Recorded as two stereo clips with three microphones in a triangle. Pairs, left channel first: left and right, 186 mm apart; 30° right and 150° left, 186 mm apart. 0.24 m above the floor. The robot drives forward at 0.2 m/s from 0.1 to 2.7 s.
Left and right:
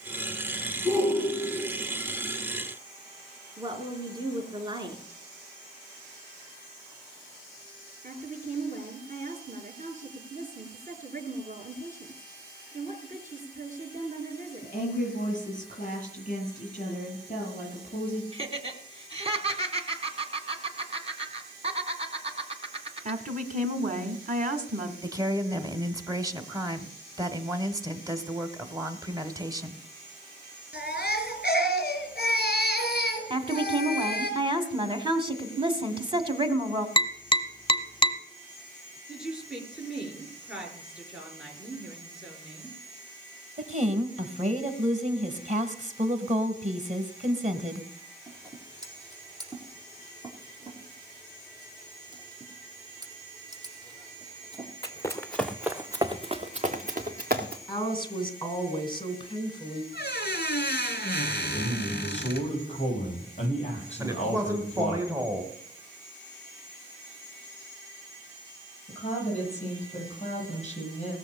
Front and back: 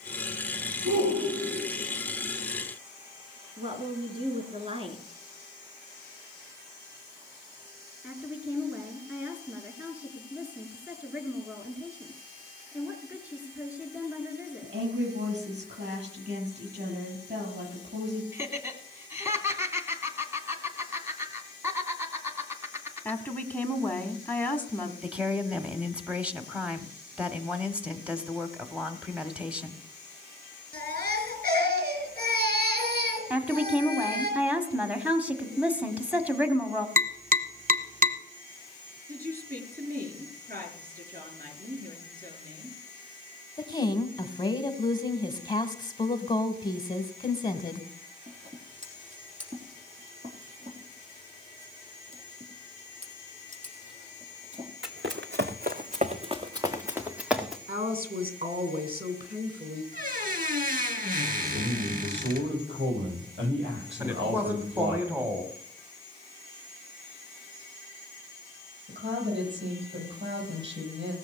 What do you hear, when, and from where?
0.8 s a shout: 165° left, 7.5 m
3.6 s a woman speaking: 155° right, 3 m
8.0 s a woman speaking: 130° right, 4 m
14.6 s a woman speaking: 135° left, 7 m
18.3 s laughter: 135° right, 2.5 m
23.1 s a woman speaking: 105° right, 1.7 m
25.0 s a woman speaking: 135° right, 1.4 m
30.7 s a baby crying: 120° left, 3.5 m
33.3 s a woman speaking: 130° right, 1.6 m
37.0 s tapping: 140° left, 1.2 m
39.1 s a woman speaking: 175° right, 4.5 m
43.6 s a woman speaking: 85° right, 1.3 m
48.3 s scissors: 160° right, 4 m
54.8 s running footsteps: 155° left, 1.4 m; by 57.6 s 120° right, 2 m
57.7 s a woman speaking: 150° left, 2.5 m
59.9 s a squeak: 115° left, 1.4 m
61.5 s a man speaking: 145° left, 8 m
64.0 s a man speaking: 145° right, 1.6 m
68.9 s a woman speaking: 140° left, 9 m